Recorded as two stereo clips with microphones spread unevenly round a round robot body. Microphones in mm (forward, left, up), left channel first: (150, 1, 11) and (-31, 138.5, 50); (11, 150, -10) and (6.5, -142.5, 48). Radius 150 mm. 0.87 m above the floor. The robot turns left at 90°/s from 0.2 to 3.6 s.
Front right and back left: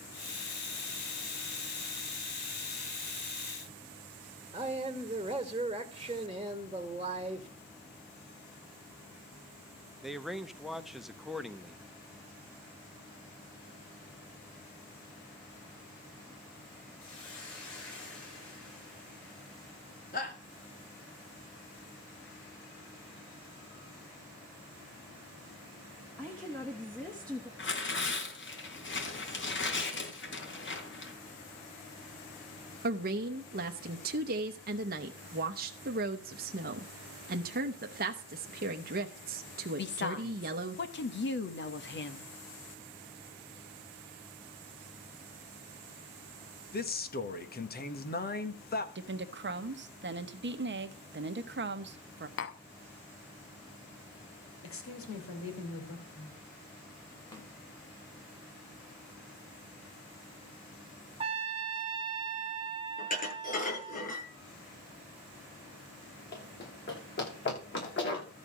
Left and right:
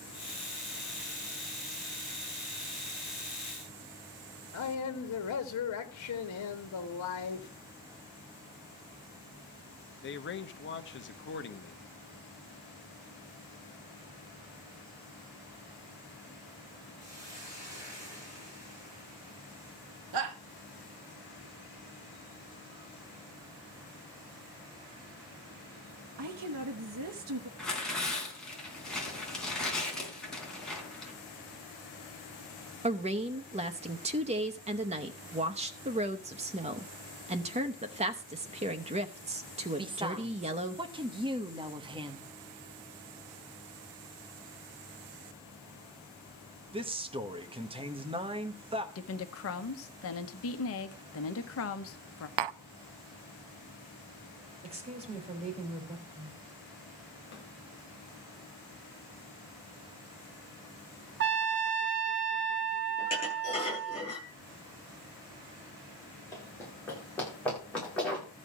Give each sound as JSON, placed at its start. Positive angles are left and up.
{"t": 4.5, "sound": "a man speaking", "azimuth_deg": 70, "distance_m": 1.7}
{"t": 10.0, "sound": "a man speaking", "azimuth_deg": 50, "distance_m": 1.1}
{"t": 17.0, "sound": "a hiss", "azimuth_deg": -10, "distance_m": 8.0}
{"t": 20.1, "sound": "a shout", "azimuth_deg": -90, "distance_m": 2.0}
{"t": 26.2, "sound": "a woman speaking", "azimuth_deg": -110, "distance_m": 1.2}
{"t": 27.6, "sound": "tearing paper", "azimuth_deg": 0, "distance_m": 3.5}
{"t": 32.8, "sound": "a woman speaking", "azimuth_deg": -165, "distance_m": 0.8}
{"t": 39.8, "sound": "a woman speaking", "azimuth_deg": -10, "distance_m": 1.4}
{"t": 46.7, "sound": "a man speaking", "azimuth_deg": -15, "distance_m": 1.5}
{"t": 49.0, "sound": "a woman speaking", "azimuth_deg": 105, "distance_m": 1.3}
{"t": 52.4, "sound": "tapping", "azimuth_deg": -85, "distance_m": 0.6}
{"t": 54.6, "sound": "a woman speaking", "azimuth_deg": -20, "distance_m": 3.5}
{"t": 57.3, "sound": "a snare drum", "azimuth_deg": 35, "distance_m": 3.5}
{"t": 61.2, "sound": "a trumpet", "azimuth_deg": -145, "distance_m": 0.8}
{"t": 63.0, "sound": "dishes clattering", "azimuth_deg": 15, "distance_m": 9.5}
{"t": 66.3, "sound": "running footsteps", "azimuth_deg": 5, "distance_m": 7.0}